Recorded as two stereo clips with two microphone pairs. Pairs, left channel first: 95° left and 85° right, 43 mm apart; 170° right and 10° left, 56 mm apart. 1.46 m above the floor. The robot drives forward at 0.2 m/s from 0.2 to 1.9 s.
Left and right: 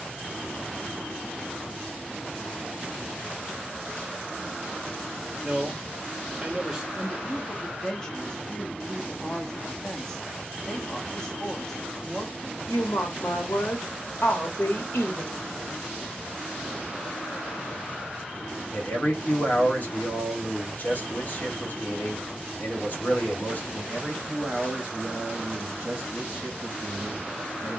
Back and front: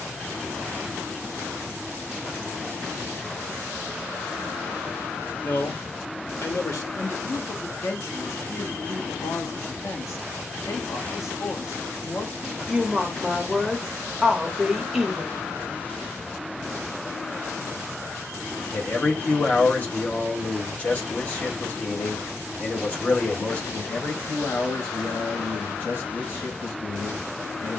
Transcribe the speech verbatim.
No, I never saw. And the beautiful invention is really through the bars of the fence. They are his horse. What? You mark my words, I'll be even. And every few hours we all knew just which ship was gaining, and it was really a most. And every few hours we all knew just which ship was gaining, and it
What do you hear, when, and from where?
5.4 s a man speaking: 160° right, 1.0 m
6.9 s a woman speaking: 170° left, 0.8 m
12.7 s a woman speaking: 95° left, 0.8 m
18.7 s a man speaking: 135° left, 1.2 m
23.7 s a man speaking: 150° right, 1.1 m